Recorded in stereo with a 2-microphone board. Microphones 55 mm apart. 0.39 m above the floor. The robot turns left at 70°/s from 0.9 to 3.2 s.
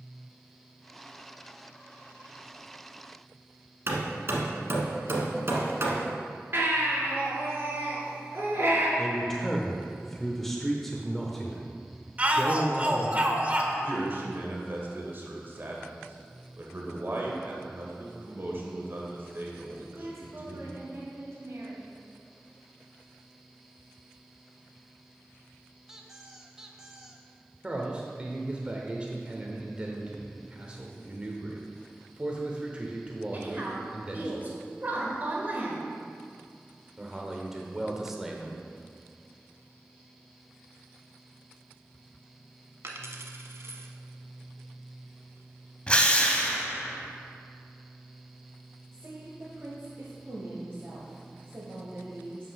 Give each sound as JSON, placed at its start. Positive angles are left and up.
{"t": 3.9, "sound": "hammering", "side_deg": -50, "distance_m": 1.3}
{"t": 6.5, "sound": "a baby crying", "side_deg": -45, "distance_m": 3.0}
{"t": 9.0, "sound": "a man speaking", "side_deg": 5, "distance_m": 0.8}
{"t": 12.2, "sound": "a shout", "side_deg": -25, "distance_m": 0.9}
{"t": 13.8, "sound": "a man speaking", "side_deg": -45, "distance_m": 1.7}
{"t": 19.8, "sound": "a woman speaking", "side_deg": -60, "distance_m": 2.5}
{"t": 25.9, "sound": "a squeak", "side_deg": -10, "distance_m": 0.8}
{"t": 27.6, "sound": "a man speaking", "side_deg": -20, "distance_m": 0.9}
{"t": 33.3, "sound": "a woman speaking", "side_deg": -35, "distance_m": 1.7}
{"t": 37.0, "sound": "a man speaking", "side_deg": -5, "distance_m": 1.0}
{"t": 42.8, "sound": "a dropped coin", "side_deg": -60, "distance_m": 0.8}
{"t": 45.9, "sound": "a drill", "side_deg": 20, "distance_m": 1.1}
{"t": 48.9, "sound": "a woman speaking", "side_deg": -35, "distance_m": 1.6}